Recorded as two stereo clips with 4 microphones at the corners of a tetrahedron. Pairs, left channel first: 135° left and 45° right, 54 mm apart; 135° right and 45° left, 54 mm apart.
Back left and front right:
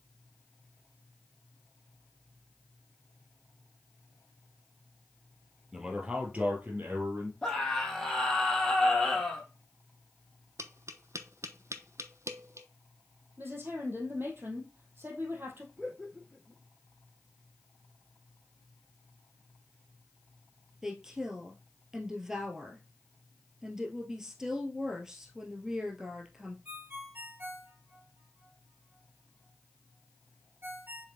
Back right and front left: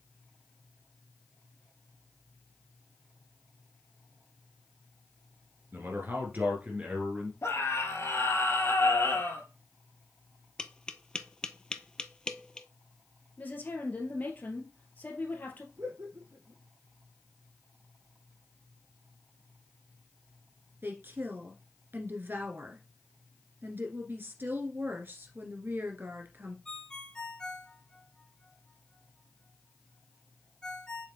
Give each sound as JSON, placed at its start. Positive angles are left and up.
{"t": 5.7, "sound": "a man speaking", "azimuth_deg": 30, "distance_m": 1.8}
{"t": 7.4, "sound": "a scream", "azimuth_deg": -150, "distance_m": 2.5}
{"t": 10.6, "sound": "tapping", "azimuth_deg": -60, "distance_m": 0.5}
{"t": 13.4, "sound": "a woman speaking", "azimuth_deg": -85, "distance_m": 2.0}
{"t": 15.8, "sound": "laughter", "azimuth_deg": 45, "distance_m": 4.0}
{"t": 20.8, "sound": "a woman speaking", "azimuth_deg": 30, "distance_m": 1.4}
{"t": 26.6, "sound": "a ringtone", "azimuth_deg": -70, "distance_m": 0.9}